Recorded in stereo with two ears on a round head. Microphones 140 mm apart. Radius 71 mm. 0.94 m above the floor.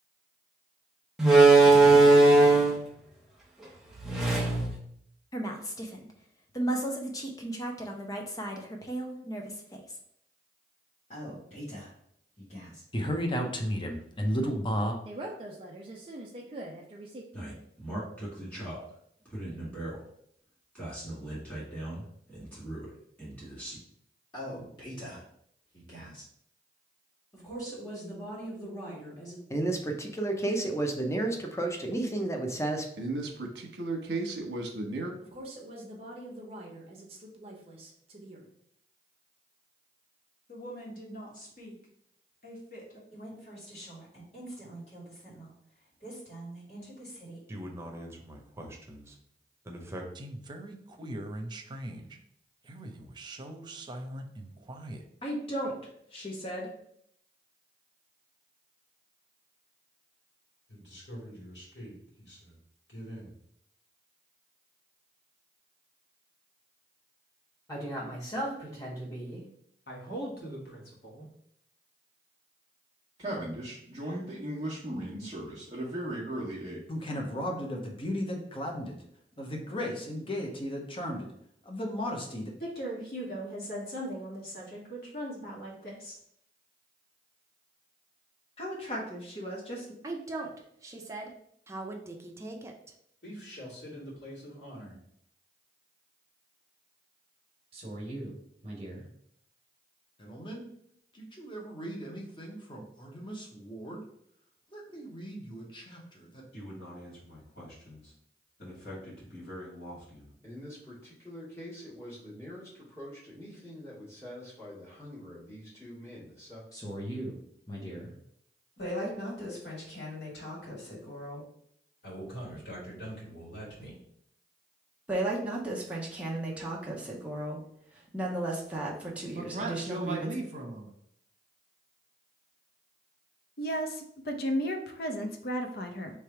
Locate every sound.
1.2 s a door slam: 5° right (ahead or behind), 0.8 m
5.3 s a woman speaking: 20° left (ahead or behind), 0.7 m
11.1 s a man speaking: 40° left (ahead or behind), 1.6 m
12.9 s a man speaking: 30° left (ahead or behind), 0.6 m
15.1 s a woman speaking: 35° right (ahead or behind), 0.5 m
17.3 s a man speaking: 10° left (ahead or behind), 2.5 m
24.3 s a man speaking: 30° left (ahead or behind), 2 m
27.3 s a woman speaking: 20° left (ahead or behind), 2 m
29.5 s a man speaking: 20° left (ahead or behind), 0.6 m
33.0 s a man speaking: 80° right, 1.0 m
35.2 s a woman speaking: 40° right (ahead or behind), 1.1 m
40.5 s a woman speaking: 55° left (ahead or behind), 1.6 m
43.1 s a woman speaking: 40° left (ahead or behind), 2.5 m
47.5 s a man speaking: 15° right (ahead or behind), 0.8 m
50.1 s a man speaking: 30° right (ahead or behind), 0.7 m
55.2 s a woman speaking: 35° left (ahead or behind), 1.0 m
60.7 s a man speaking: 75° left (ahead or behind), 2.5 m
67.7 s a man speaking: 20° left (ahead or behind), 1.2 m
69.9 s a man speaking: 65° left (ahead or behind), 1.7 m
73.2 s a man speaking: 25° right (ahead or behind), 1.1 m
76.9 s a man speaking: 35° left (ahead or behind), 0.8 m
82.6 s a woman speaking: 65° left (ahead or behind), 2 m
88.6 s a woman speaking: 35° left (ahead or behind), 1.3 m
90.0 s a woman speaking: 20° right (ahead or behind), 0.7 m
91.7 s a woman speaking: 15° right (ahead or behind), 0.6 m
93.2 s a man speaking: 75° left (ahead or behind), 2 m
97.7 s a man speaking: 40° right (ahead or behind), 1.4 m
100.2 s a man speaking: 30° left (ahead or behind), 1.0 m
106.5 s a man speaking: 70° left (ahead or behind), 2 m
110.4 s a man speaking: 15° left (ahead or behind), 1.8 m
116.7 s a man speaking: 20° left (ahead or behind), 0.9 m
118.8 s a woman speaking: 75° left (ahead or behind), 2 m
122.0 s a man speaking: 65° left (ahead or behind), 2.5 m
125.1 s a woman speaking: 10° right (ahead or behind), 0.9 m
129.3 s a man speaking: 45° right (ahead or behind), 0.9 m
133.6 s a woman speaking: 65° left (ahead or behind), 0.6 m